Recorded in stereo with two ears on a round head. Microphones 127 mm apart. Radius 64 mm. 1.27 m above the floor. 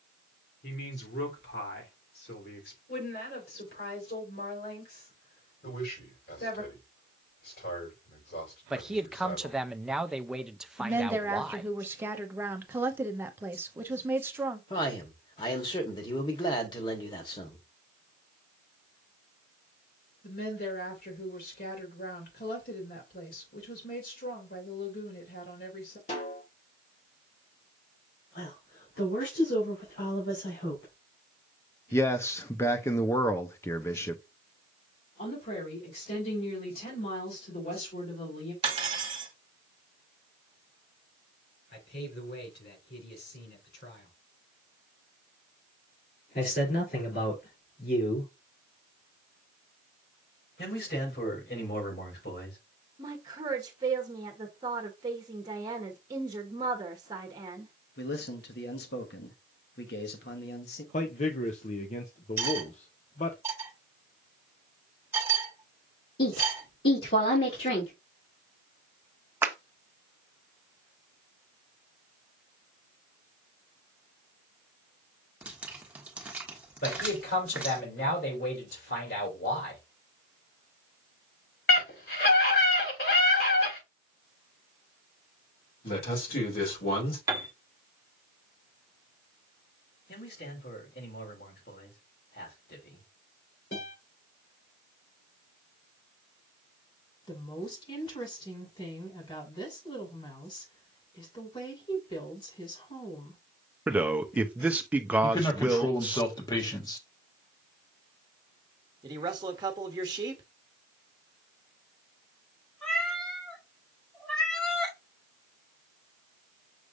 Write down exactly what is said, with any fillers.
He means rook pie, Sylvie explained. Wouldn't that have surprised old Marlanx? The wishy, asked Never. Teddy. He's tired and exhausted. But he had come to them, and now they waited to find out why. Men thereafter who were scattered round, collected in that place, which was made strong. I am. I am certain that he will be glad to lend you that sum. The men thereafter who were scattered round, collected in that place, which was made strong by the lagoon it had on every side. Well, the worst is over with all of us, I hope. Yes, back in the world, dear Bishop. On the prairie, extending nearly ten miles to the westward of the Liam. I paved the way to that hideous scene at the trial. I said nothing about you. Can we stand for any more remarks, boys? My courage fails me at the thought of facing Diana's injured mother, sighed Anne. We listen to the unspoken. We gaze upon the unseen. Fight vigorously against the wolves, but... Eat. Eat while I make drink. But he had come to them, and now they waited to find out why. Let us do this once. Can we stand for any more remarks, boys? Asked Dippy. The most interesting thing about this little mouse is the way he builds his home. Though, if this be God's will... He cannot control himself to patience. Did he wrestle a couple of your sheep?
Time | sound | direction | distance
0.6 | a man speaking | 85° left | 2.5 m
2.9 | a woman speaking | 85° left | 4 m
5.6 | a man speaking | 85° left | 4.5 m
8.7 | a man speaking | 5° right (ahead or behind) | 0.5 m
10.8 | a woman speaking | 15° right (ahead or behind) | 0.7 m
14.7 | a man speaking | 30° left (ahead or behind) | 1.1 m
20.2 | a woman speaking | 75° left (ahead or behind) | 2.5 m
26.1 | a snare drum | 55° left (ahead or behind) | 2.5 m
28.4 | a woman speaking | 80° left | 3 m
31.9 | a man speaking | 20° left (ahead or behind) | 0.6 m
35.2 | a woman speaking | 70° left (ahead or behind) | 3.5 m
38.6 | cutlery clinking | 35° right (ahead or behind) | 1.3 m
41.7 | a man speaking | 80° left | 4 m
46.4 | a man speaking | 70° left (ahead or behind) | 3 m
50.6 | a man speaking | 85° left | 4.5 m
53.0 | a woman speaking | 25° right (ahead or behind) | 1.1 m
58.0 | a man speaking | 80° left | 1.2 m
60.9 | a man speaking | 55° left (ahead or behind) | 0.6 m
62.4 | cutlery clinking | 20° right (ahead or behind) | 1.6 m
66.2 | a woman speaking | 90° left | 2 m
69.4 | a clap | 15° right (ahead or behind) | 0.9 m
75.4 | dripping | 10° right (ahead or behind) | 1.4 m
76.8 | a man speaking | 85° left | 3 m
81.7 | a scream | 80° left | 3 m
85.8 | a man speaking | 75° left (ahead or behind) | 2.5 m
87.3 | a piano | 25° right (ahead or behind) | 0.9 m
90.1 | a man speaking | 80° left | 2.5 m
93.7 | a guitar | 90° left | 3.5 m
97.3 | a woman speaking | 35° left (ahead or behind) | 2.5 m
103.9 | a man speaking | 10° right (ahead or behind) | 0.6 m
105.2 | a man speaking | 30° left (ahead or behind) | 1.3 m
109.0 | a man speaking | 30° right (ahead or behind) | 1.0 m
112.8 | a cat meowing | 5° left (ahead or behind) | 1.6 m